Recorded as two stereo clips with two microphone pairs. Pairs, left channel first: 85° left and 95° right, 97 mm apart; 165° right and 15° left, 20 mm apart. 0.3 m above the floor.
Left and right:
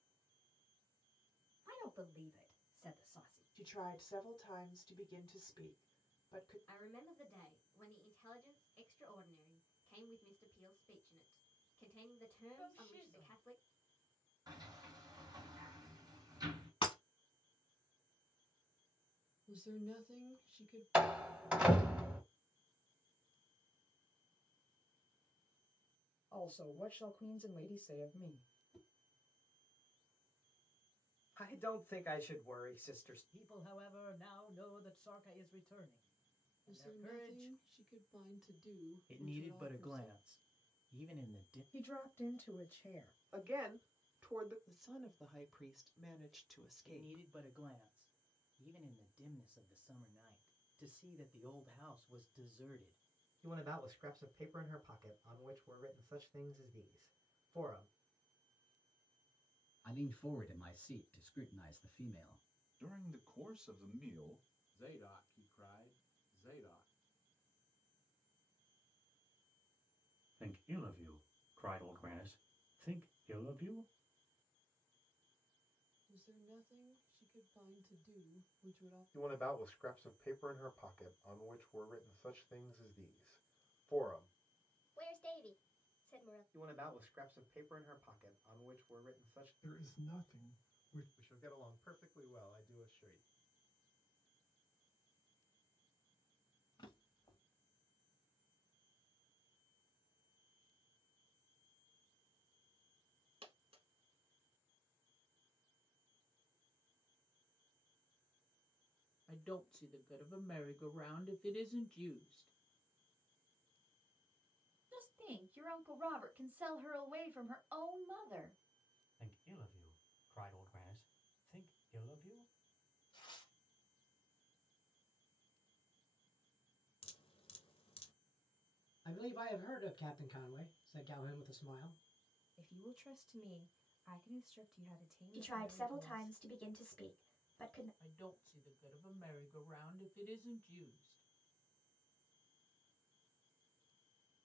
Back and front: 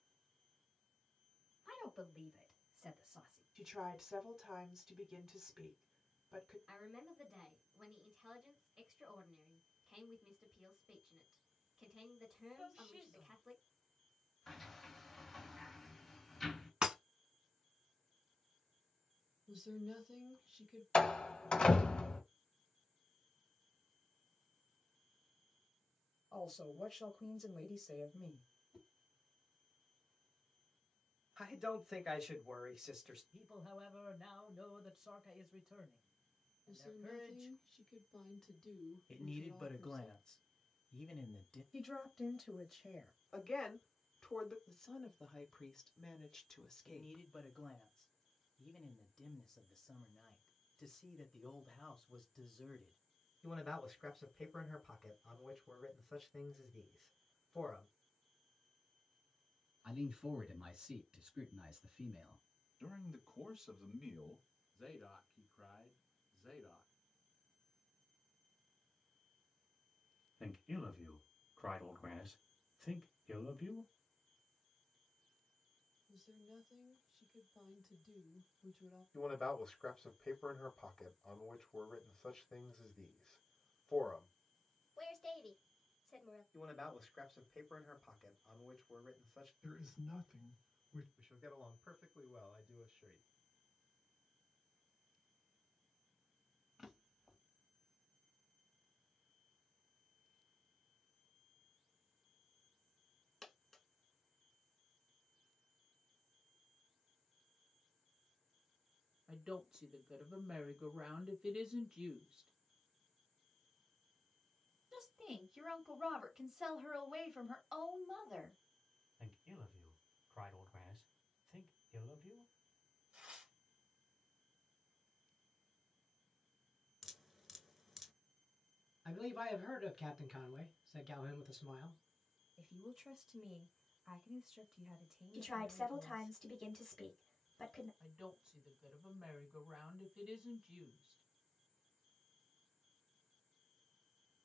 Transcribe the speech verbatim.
"I don't believe it," said the sausage. She tried several times to begin to speak, but could... I remember the day when the Intelligence Extraordinary came with Mister Peel's speech in it, containing the terms oh, on which the Catholic... Was there nothing she could... Also, what shall queens and ladies say of me? I don't think I should worry, sisters. People, however, now know that Sarka is returning. Is there nothing she could find to do? It needed but a glance. Even in the dip... He dropped into a chair. Again, toward the... The son of the high priest managed to escape. It needed but a glance, even in the dimness of the summer night, to see that the old house was deserted. He went about with scraps of paper in her pocket, on which were written such things as these. Forum. I leaned forward in my seat to scrutinize the female. During the course of the meal... Zadok, he cried. Zadok. Think ill of you, cried old Grannis. Think ill of you? Was there nothing she could find to do which would... He went about with scraps of paper in her pocket, on which were written such things as these. Forum. Where's Davy? Said Marilla. He went about with scraps of paper in her pocket, on which were written such... There is nothing which... We shall get along perfectly well, I do assure you. I don't see the good of a merry-go-round if it isn't used. Just think, your Uncle Robert can sell her away from her own mother. Think ill of you, cried old Grannis. Think ill of you? I believe I have heard of Captain Conway, said Calhoun with a smile. If you will trust to me, I can instruct you how to tame... He tried several times to begin to speak, but could not... I don't see the good of a merry-go-round if it isn't used.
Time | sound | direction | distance
1.6 | a woman speaking | 70° right | 1.8 m
3.5 | a woman speaking | 90° left | 1.3 m
6.7 | a woman speaking | 45° left | 1.5 m
12.6 | a woman speaking | 20° left | 1.7 m
14.5 | a sliding door | 75° right | 1.4 m
16.8 | breaking glass | 60° left | 0.9 m
19.5 | a woman speaking | 15° right | 1.4 m
20.9 | a door slam | 170° right | 1.0 m
26.3 | a woman speaking | 135° left | 1.1 m
28.7 | a whoosh | 5° left | 1.7 m
31.4 | a man speaking | 45° left | 1.1 m
33.3 | a man speaking | 25° left | 0.9 m
36.7 | a woman speaking | 175° right | 0.9 m
39.1 | a man speaking | 165° right | 0.9 m
41.7 | a woman speaking | 95° left | 1.4 m
43.3 | a woman speaking | 150° right | 0.9 m
44.7 | a woman speaking | straight behind | 0.9 m
46.9 | a man speaking | 150° right | 1.2 m
53.4 | a man speaking | 70° right | 1.8 m
59.8 | a man speaking | 20° left | 2 m
62.8 | a man speaking | 15° right | 0.9 m
64.8 | a man speaking | 125° left | 1.3 m
70.4 | a man speaking | 55° right | 0.9 m
76.1 | a woman speaking | 40° right | 1.7 m
79.1 | a man speaking | 150° left | 1.0 m
85.0 | a woman speaking | 140° left | 1.0 m
86.5 | a man speaking | 65° right | 1.2 m
89.6 | a man speaking | 50° left | 1.5 m
91.2 | a man speaking | 10° left | 2.0 m
96.8 | a drawer | 90° left | 1.1 m
103.4 | a dropped coin | 80° right | 0.7 m
109.3 | a woman speaking | 10° left | 1.0 m
114.9 | a woman speaking | 30° right | 1.2 m
119.2 | a man speaking | 25° left | 1.9 m
123.1 | tearing paper | 50° left | 1.1 m
127.0 | dripping | 100° left | 0.7 m
129.1 | a man speaking | 95° left | 1.4 m
132.6 | a woman speaking | 10° right | 0.9 m
135.3 | a woman speaking | 155° left | 1.3 m
138.0 | a woman speaking | 20° left | 2.0 m